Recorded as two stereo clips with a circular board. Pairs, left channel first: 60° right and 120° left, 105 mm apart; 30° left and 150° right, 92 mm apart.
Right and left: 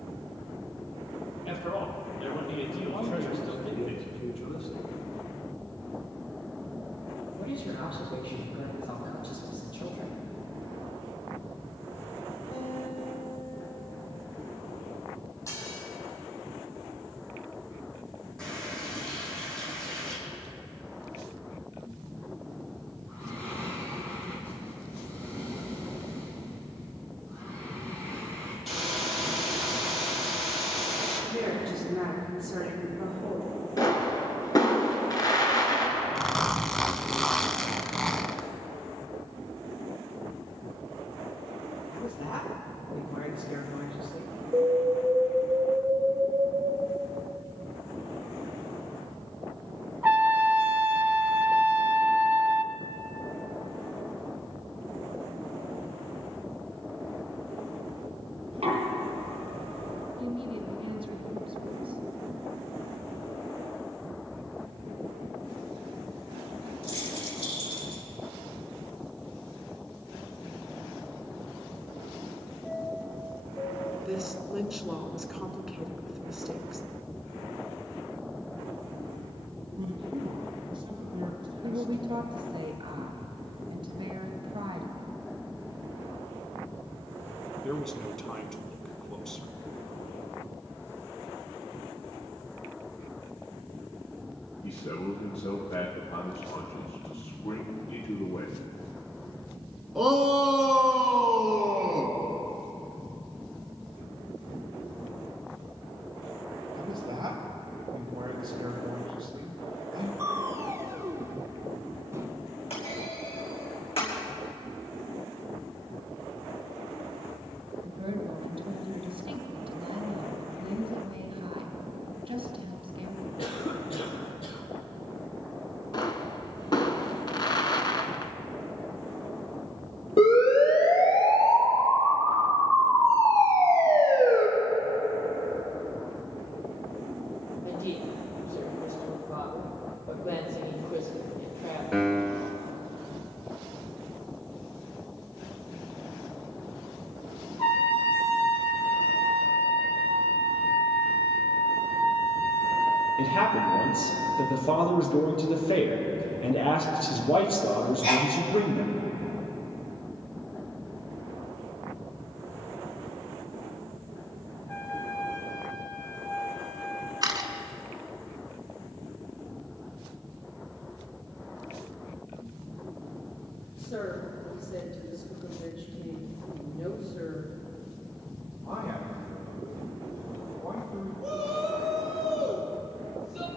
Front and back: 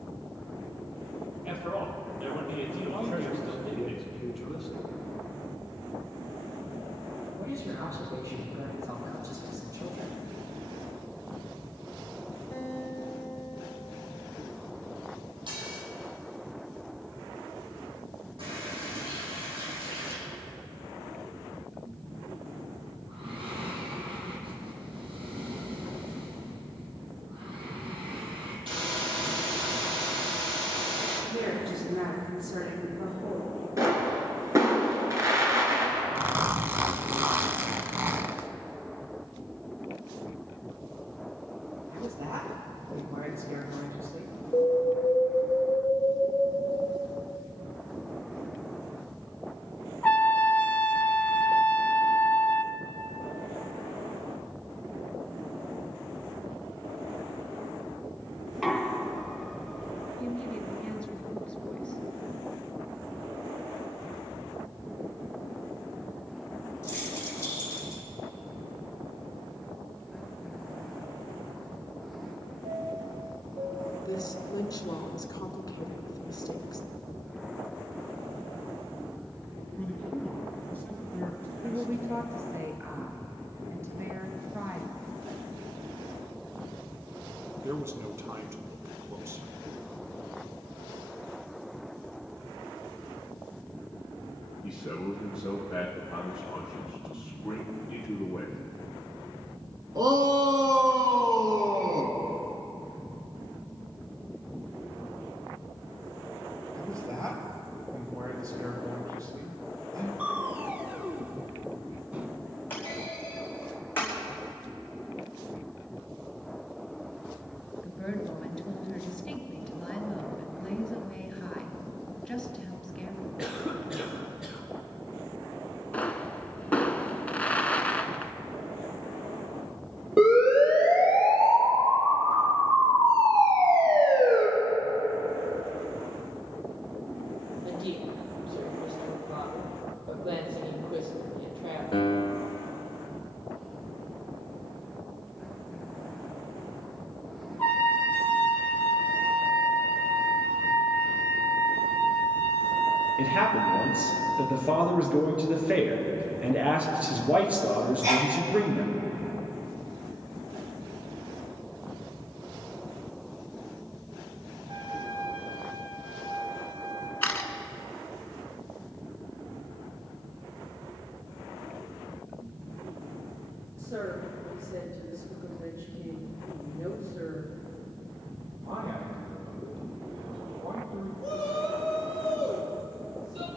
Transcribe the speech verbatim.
After all, there would be a deal of treasure still hidden into New Jerusalem. What is your observation regarding self-consciousness in children? Here, just a map inserted in the hole. What was that? He inquired scared more anxiously. This Lynch law is complicated with mistakes. For the Q-law, we said that there are we will be taught to say ah, and to bear pride. There was no time to look closer. He settled himself back upon his haunches to spring into the way. Oh! What was that? Inquired the scarecrow anxiously. The bird woman told her distinctly to lie low and blaze away high, just to help scare you. Indeed, observed Mister Father, but glancing inquisitively at Travis. It happened once that the father was going to the fair and asked his wife's daughters wouldn't he bring them. Sir, he said to the circumvention king, no, sir. I happen to remember that he lived quite very close.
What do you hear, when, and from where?
1.4 s a man speaking: 75° right, 5 m; by 3.9 s 85° right, 6.5 m
2.9 s a man speaking: 60° right, 4.5 m
7.4 s a man speaking: 100° right, 4 m
12.5 s a guitar: 35° right, 5.5 m
15.5 s dishes clattering: 120° right, 4.5 m
18.4 s a running tap: 140° right, 5 m
23.1 s breathing: 135° right, 3.5 m
28.7 s a hiss: 150° right, 4.5 m
31.3 s a woman speaking: 145° right, 6.5 m
33.8 s a pop: 105° right, 2.5 m
36.1 s a zipper: 140° right, 0.7 m
41.9 s a man speaking: 95° right, 4.5 m
44.5 s an alarm: 80° left, 1.3 m
50.0 s a trumpet: 75° left, 0.6 m
58.5 s knocking: 125° left, 3 m
60.2 s a woman speaking: 110° left, 2.5 m
66.8 s keys jangling: 30° right, 5.5 m
72.6 s a chime: 165° right, 3 m
74.0 s a woman speaking: 35° left, 1.5 m
79.8 s a man speaking: 110° left, 2.5 m
81.6 s a woman speaking: 150° left, 2.5 m
87.6 s a man speaking: 140° right, 1.4 m
94.6 s a man speaking: 70° right, 6.5 m
100.0 s a shout: 155° right, 1.9 m
106.7 s a man speaking: 165° left, 4 m
110.2 s crushing: 150° left, 1.2 m
112.7 s a clunk: 40° right, 5.5 m
117.8 s a woman speaking: 115° left, 2.5 m
123.4 s a cough: 70° right, 2.5 m
125.9 s a pop: 40° right, 1.0 m
130.2 s a siren: 70° right, 4.5 m; by 134.5 s 130° right, 5 m
137.6 s a woman speaking: 125° right, 4.5 m
141.9 s a piano: 25° left, 0.9 m
147.6 s a trumpet: 45° right, 4 m
153.2 s a man speaking: 75° right, 3.5 m
158.0 s a sneeze: 95° right, 5.5 m
164.7 s a trumpet: 135° right, 4.5 m
167.2 s a camera shutter: 90° left, 1.5 m
173.8 s a woman speaking: 90° right, 5 m
178.5 s a man speaking: 130° right, 5 m
181.2 s a shout: 155° right, 6 m